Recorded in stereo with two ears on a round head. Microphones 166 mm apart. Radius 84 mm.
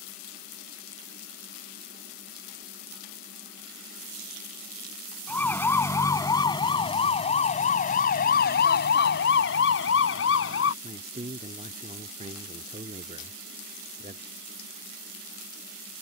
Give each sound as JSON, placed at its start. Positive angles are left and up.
{"t": 5.3, "sound": "a siren", "side_deg": 10}
{"t": 10.8, "sound": "a man speaking", "side_deg": -35}